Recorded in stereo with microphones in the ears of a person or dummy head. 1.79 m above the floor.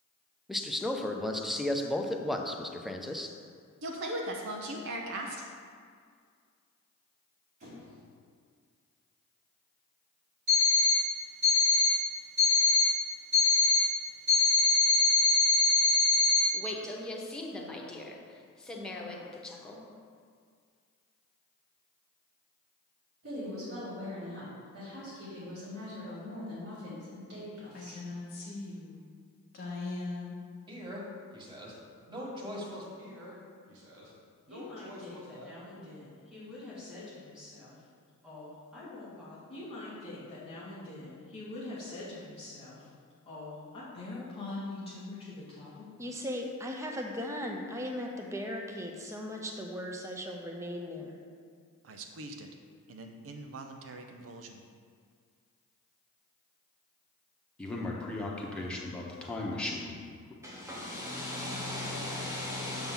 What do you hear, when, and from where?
0.5 s a man speaking: centre (ahead or behind), 0.5 m
3.8 s a woman speaking: 70° right (ahead or behind), 0.7 m
7.6 s a squeak: 45° right (ahead or behind), 2.5 m
10.5 s an alarm clock: 45° right (ahead or behind), 2.5 m
16.5 s a woman speaking: 5° left (ahead or behind), 1.0 m
23.2 s a woman speaking: 55° right (ahead or behind), 3 m
27.7 s a woman speaking: 55° left (ahead or behind), 1.6 m
30.7 s a man speaking: 25° right (ahead or behind), 1.5 m
33.0 s a man speaking: 80° right, 1.4 m
34.5 s a woman speaking: centre (ahead or behind), 2 m
39.5 s a woman speaking: 35° left (ahead or behind), 2 m
43.9 s a woman speaking: 35° left (ahead or behind), 1.6 m
46.0 s a woman speaking: 20° right (ahead or behind), 0.7 m
51.8 s a man speaking: 75° right (ahead or behind), 0.6 m
57.6 s a man speaking: 5° left (ahead or behind), 0.9 m
60.4 s a hair dryer: 15° right (ahead or behind), 1.0 m